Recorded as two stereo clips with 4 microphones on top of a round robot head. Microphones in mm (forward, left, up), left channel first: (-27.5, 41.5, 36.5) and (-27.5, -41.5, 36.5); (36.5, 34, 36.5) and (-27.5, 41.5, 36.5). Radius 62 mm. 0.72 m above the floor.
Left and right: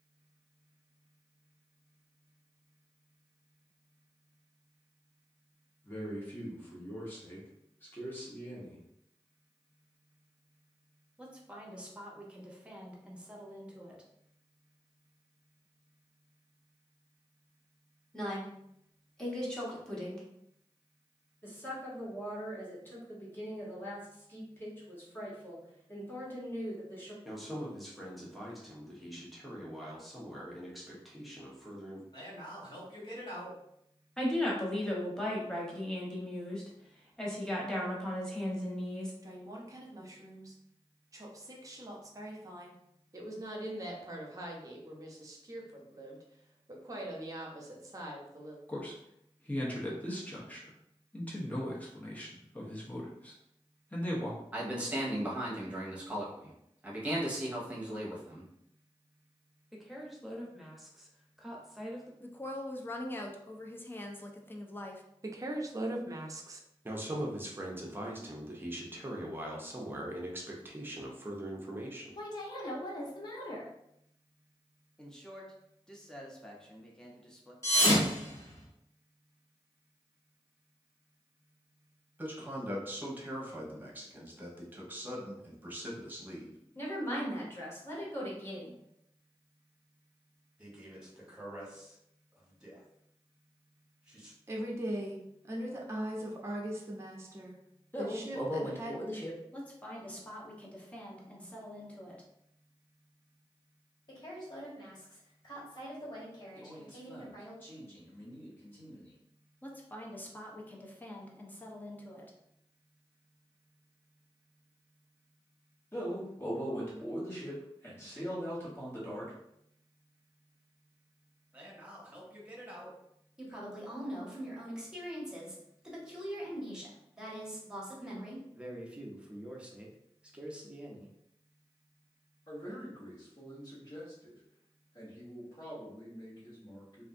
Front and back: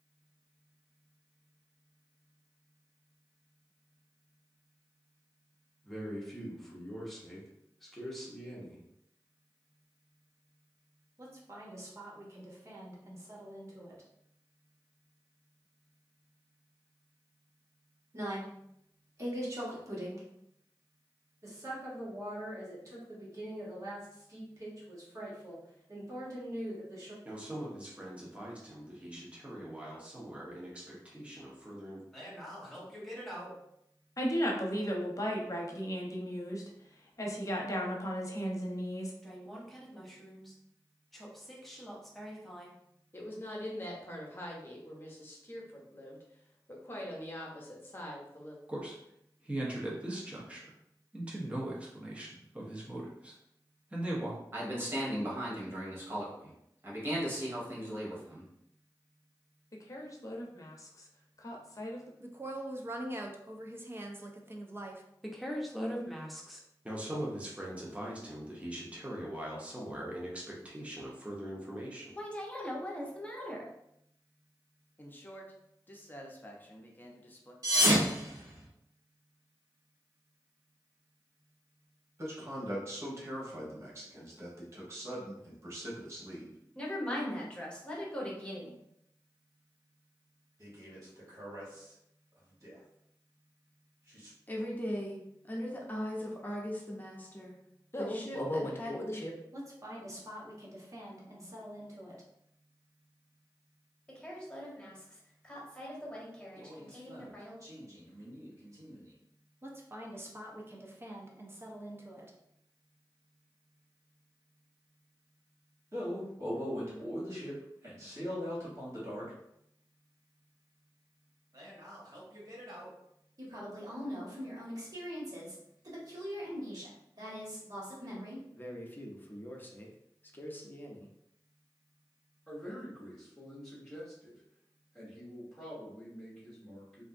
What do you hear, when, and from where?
5.8 s a man speaking: 75° left, 1.2 m
11.2 s a woman speaking: 165° right, 1.0 m
18.1 s a woman speaking: 170° left, 1.3 m
21.4 s a woman speaking: 150° left, 1.5 m
27.2 s a man speaking: 175° left, 0.9 m
32.1 s a man speaking: 80° left, 1.6 m
34.2 s a woman speaking: 10° left, 0.8 m
39.2 s a woman speaking: 95° right, 0.9 m
43.1 s a woman speaking: 55° right, 0.7 m
48.7 s a man speaking: 130° left, 0.9 m
54.5 s a man speaking: 155° right, 1.2 m
59.7 s a woman speaking: straight ahead, 0.7 m
62.2 s a woman speaking: 140° left, 0.6 m
65.2 s a woman speaking: 100° right, 0.5 m
66.8 s a man speaking: 135° right, 0.6 m
72.2 s a woman speaking: 65° left, 0.8 m
75.0 s a man speaking: 15° left, 0.7 m
77.6 s a thud: 145° left, 1.3 m
82.2 s a man speaking: 155° right, 1.1 m
86.8 s a woman speaking: 60° left, 1.2 m
90.6 s a man speaking: 170° right, 1.7 m
94.5 s a woman speaking: 55° right, 0.6 m
97.9 s a man speaking: 35° left, 0.7 m
99.5 s a woman speaking: 160° left, 1.0 m
104.1 s a woman speaking: 70° left, 1.5 m
106.5 s a man speaking: 150° left, 1.8 m
109.6 s a woman speaking: 145° left, 0.8 m
115.9 s a man speaking: 145° left, 1.9 m
121.5 s a man speaking: 160° right, 1.1 m
123.4 s a woman speaking: 170° right, 1.3 m
128.5 s a man speaking: 25° right, 0.6 m
132.5 s a man speaking: 75° left, 1.3 m